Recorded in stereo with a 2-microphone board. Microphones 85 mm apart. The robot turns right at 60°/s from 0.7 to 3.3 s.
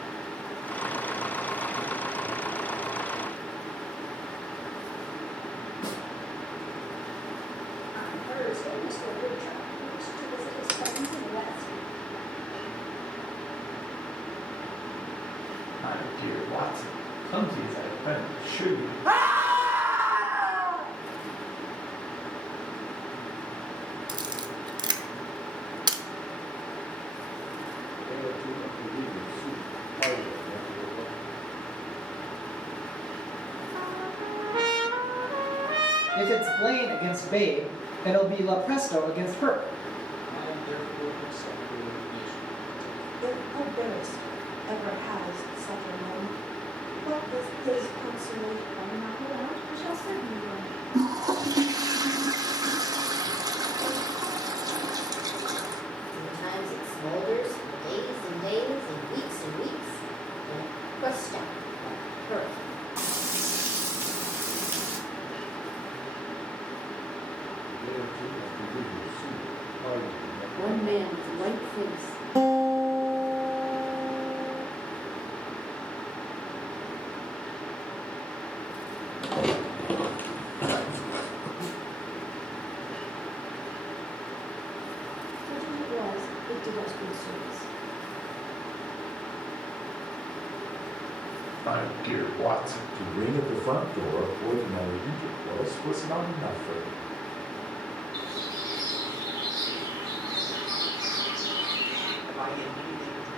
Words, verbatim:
Thursday, Mister Woodchuck wished to visit his cousins in the West. My dear Watson, clumsy as I've been, should be. Ah! If it's Blaine against Babe, it'll be La Presto against Perk. And therefore accept the resignation. If Colbert's ever has such a name, what does his consolation on my around? I shall certainly run. Sometimes it smolders for days and days and weeks and weeks. And crust out like Perk. One man with a white face. Whatever it was, it did us good service. My dear Watson, to ring at the front door of ordinary intercourse was not enough for him. I get anything to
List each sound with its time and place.
5.8 s a snare drum: 85° left, 4.5 m
7.9 s a woman speaking: 65° left (ahead or behind), 4.5 m
10.7 s a dropped coin: 15° right (ahead or behind), 0.7 m
15.8 s a man speaking: 80° left, 4.5 m
19.1 s a scream: 30° right (ahead or behind), 1.3 m
24.1 s a camera shutter: 60° right (ahead or behind), 0.6 m
28.0 s a man speaking: 85° left, 4.5 m
30.0 s a finger snap: 25° left (ahead or behind), 1.2 m
33.8 s a trumpet: 70° right (ahead or behind), 0.9 m
36.1 s a woman speaking: 40° left (ahead or behind), 1.6 m
40.3 s a man speaking: 70° left (ahead or behind), 2 m
43.2 s a woman speaking: 55° right (ahead or behind), 3 m
48.7 s a woman speaking: 45° right (ahead or behind), 2.5 m
50.9 s a toilet flushing: 50° right (ahead or behind), 0.5 m
56.1 s a woman speaking: 55° left (ahead or behind), 2 m
63.0 s frying: 30° right (ahead or behind), 1.3 m
67.7 s a man speaking: 75° left (ahead or behind), 3.5 m
70.5 s a woman speaking: 25° right (ahead or behind), 1.9 m
72.3 s a guitar: 35° right (ahead or behind), 0.9 m
79.2 s footsteps: 5° left (ahead or behind), 0.9 m; by 81.5 s 30° left (ahead or behind), 1.2 m
81.6 s a snare drum: 40° left (ahead or behind), 1.2 m
85.5 s a woman speaking: 50° right (ahead or behind), 1.9 m
91.6 s a man speaking: 60° left (ahead or behind), 2 m
92.9 s a man speaking: 70° right (ahead or behind), 3 m
98.1 s a bird: 60° right (ahead or behind), 4 m
102.2 s a man speaking: 60° right (ahead or behind), 4 m